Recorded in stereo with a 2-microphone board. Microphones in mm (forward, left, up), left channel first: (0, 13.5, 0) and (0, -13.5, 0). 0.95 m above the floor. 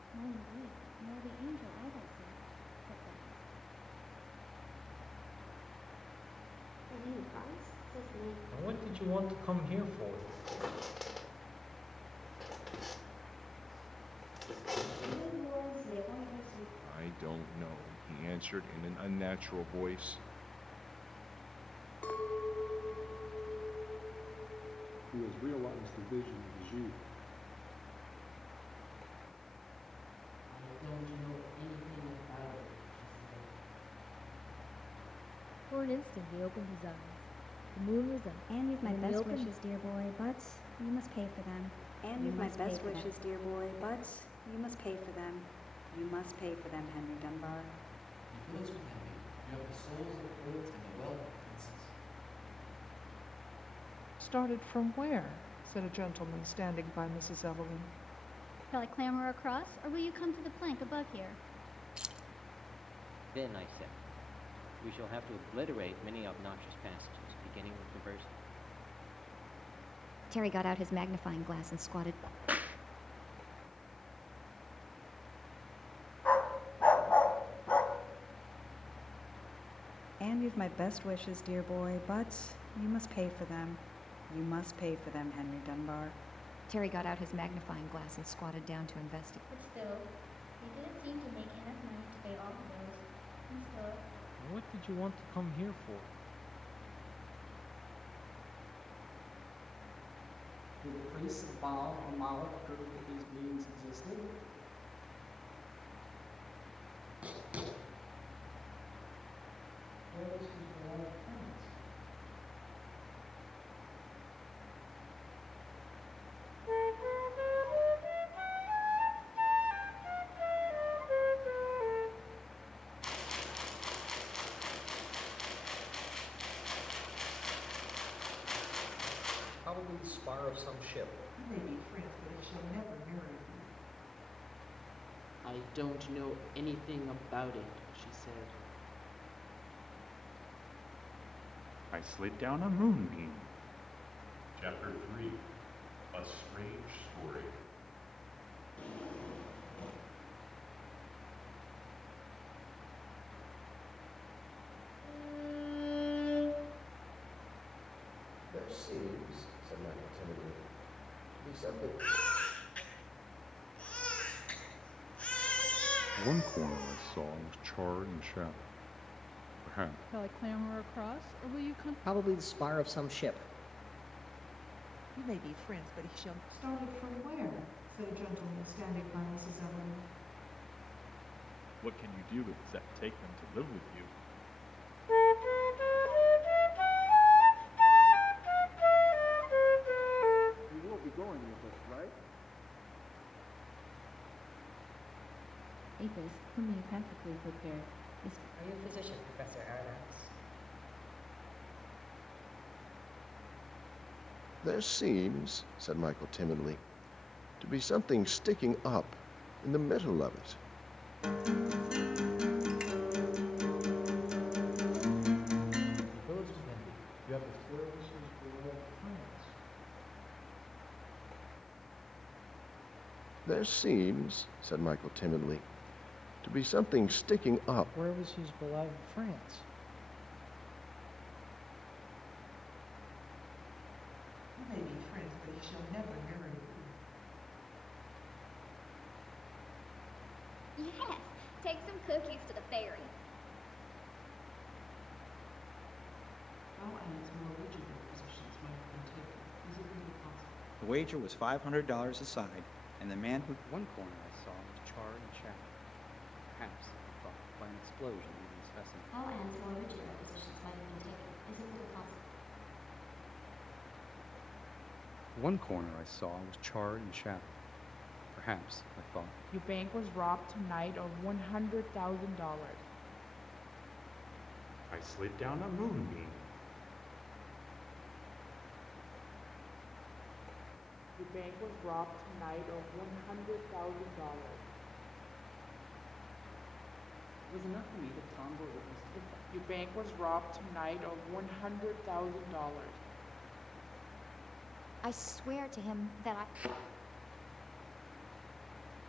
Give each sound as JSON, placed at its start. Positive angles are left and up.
{"t": 0.1, "sound": "a woman speaking", "side_deg": -65, "distance_m": 2.0}
{"t": 6.9, "sound": "a woman speaking", "side_deg": 40, "distance_m": 3.5}
{"t": 8.5, "sound": "a man speaking", "side_deg": -40, "distance_m": 4.5}
{"t": 10.2, "sound": "a squeak", "side_deg": 0, "distance_m": 2.0}
{"t": 15.0, "sound": "a woman speaking", "side_deg": 55, "distance_m": 9.0}
{"t": 16.8, "sound": "a man speaking", "side_deg": -55, "distance_m": 0.8}
{"t": 22.0, "sound": "a clink", "side_deg": 75, "distance_m": 1.4}
{"t": 25.1, "sound": "a man speaking", "side_deg": 55, "distance_m": 2.0}
{"t": 30.5, "sound": "a woman speaking", "side_deg": 75, "distance_m": 9.0}
{"t": 35.7, "sound": "a woman speaking", "side_deg": 60, "distance_m": 0.6}
{"t": 38.5, "sound": "a woman speaking", "side_deg": 25, "distance_m": 1.3}
{"t": 42.0, "sound": "a woman speaking", "side_deg": 55, "distance_m": 2.5}
{"t": 48.3, "sound": "a man speaking", "side_deg": 30, "distance_m": 9.0}
{"t": 54.2, "sound": "a woman speaking", "side_deg": 65, "distance_m": 1.2}
{"t": 58.7, "sound": "a woman speaking", "side_deg": 65, "distance_m": 1.5}
{"t": 62.0, "sound": "keys jangling", "side_deg": -30, "distance_m": 0.6}
{"t": 63.3, "sound": "a man speaking", "side_deg": -75, "distance_m": 1.3}
{"t": 70.3, "sound": "a woman speaking", "side_deg": -20, "distance_m": 0.8}
{"t": 72.2, "sound": "a crack", "side_deg": -80, "distance_m": 1.2}
{"t": 76.2, "sound": "a dog barking", "side_deg": 60, "distance_m": 2.0}
{"t": 80.2, "sound": "a woman speaking", "side_deg": 40, "distance_m": 1.3}
{"t": 86.7, "sound": "a woman speaking", "side_deg": 35, "distance_m": 1.1}
{"t": 89.5, "sound": "a woman speaking", "side_deg": -70, "distance_m": 6.0}
{"t": 94.4, "sound": "a man speaking", "side_deg": 40, "distance_m": 0.8}
{"t": 100.8, "sound": "a woman speaking", "side_deg": 0, "distance_m": 6.5}
{"t": 107.2, "sound": "writing", "side_deg": -60, "distance_m": 10.0}
{"t": 110.1, "sound": "a man speaking", "side_deg": -5, "distance_m": 7.0}
{"t": 116.7, "sound": "a flute", "side_deg": -55, "distance_m": 2.0}
{"t": 123.0, "sound": "a rattle", "side_deg": 20, "distance_m": 9.0}
{"t": 129.7, "sound": "a man speaking", "side_deg": -65, "distance_m": 4.5}
{"t": 131.4, "sound": "a woman speaking", "side_deg": -85, "distance_m": 8.5}
{"t": 135.4, "sound": "a woman speaking", "side_deg": 15, "distance_m": 2.5}
{"t": 141.9, "sound": "a man speaking", "side_deg": -45, "distance_m": 1.5}
{"t": 144.6, "sound": "a man speaking", "side_deg": -60, "distance_m": 7.0}
{"t": 148.8, "sound": "a drawer", "side_deg": 60, "distance_m": 10.0}
{"t": 155.0, "sound": "a violin", "side_deg": 50, "distance_m": 5.5}
{"t": 158.5, "sound": "a man speaking", "side_deg": -30, "distance_m": 4.5}
{"t": 162.0, "sound": "a baby crying", "side_deg": 55, "distance_m": 9.5}
{"t": 166.2, "sound": "a man speaking", "side_deg": -40, "distance_m": 0.6}
{"t": 170.1, "sound": "a woman speaking", "side_deg": 0, "distance_m": 0.6}
{"t": 172.1, "sound": "a man speaking", "side_deg": 5, "distance_m": 0.9}
{"t": 175.2, "sound": "a woman speaking", "side_deg": -30, "distance_m": 0.8}
{"t": 176.5, "sound": "a woman speaking", "side_deg": -85, "distance_m": 8.5}
{"t": 181.8, "sound": "a man speaking", "side_deg": 45, "distance_m": 1.2}
{"t": 185.1, "sound": "a flute", "side_deg": 70, "distance_m": 0.8}
{"t": 190.7, "sound": "a man speaking", "side_deg": 15, "distance_m": 1.5}
{"t": 196.0, "sound": "a woman speaking", "side_deg": -35, "distance_m": 1.6}
{"t": 198.6, "sound": "a man speaking", "side_deg": -55, "distance_m": 4.0}
{"t": 204.6, "sound": "a man speaking", "side_deg": 10, "distance_m": 0.5}
{"t": 211.2, "sound": "a guitar", "side_deg": -30, "distance_m": 2.5}
{"t": 216.1, "sound": "a man speaking", "side_deg": 50, "distance_m": 3.0}
{"t": 217.7, "sound": "a man speaking", "side_deg": -40, "distance_m": 9.0}
{"t": 223.5, "sound": "a man speaking", "side_deg": 60, "distance_m": 0.5}
{"t": 227.9, "sound": "a man speaking", "side_deg": -35, "distance_m": 0.9}
{"t": 234.6, "sound": "a woman speaking", "side_deg": -40, "distance_m": 8.5}
{"t": 240.8, "sound": "a woman speaking", "side_deg": 45, "distance_m": 2.5}
{"t": 246.8, "sound": "a woman speaking", "side_deg": 40, "distance_m": 8.5}
{"t": 250.8, "sound": "a man speaking", "side_deg": 15, "distance_m": 0.9}
{"t": 253.7, "sound": "a man speaking", "side_deg": 50, "distance_m": 1.1}
{"t": 259.1, "sound": "a woman speaking", "side_deg": 80, "distance_m": 8.5}
{"t": 265.4, "sound": "a man speaking", "side_deg": 30, "distance_m": 0.6}
{"t": 269.5, "sound": "a woman speaking", "side_deg": 40, "distance_m": 1.1}
{"t": 274.9, "sound": "a man speaking", "side_deg": 10, "distance_m": 2.5}
{"t": 281.2, "sound": "a woman speaking", "side_deg": -5, "distance_m": 2.5}
{"t": 287.4, "sound": "a man speaking", "side_deg": -10, "distance_m": 3.0}
{"t": 289.5, "sound": "a woman speaking", "side_deg": 0, "distance_m": 2.5}
{"t": 295.0, "sound": "a woman speaking", "side_deg": -10, "distance_m": 1.3}
{"t": 296.6, "sound": "a thud", "side_deg": -50, "distance_m": 4.5}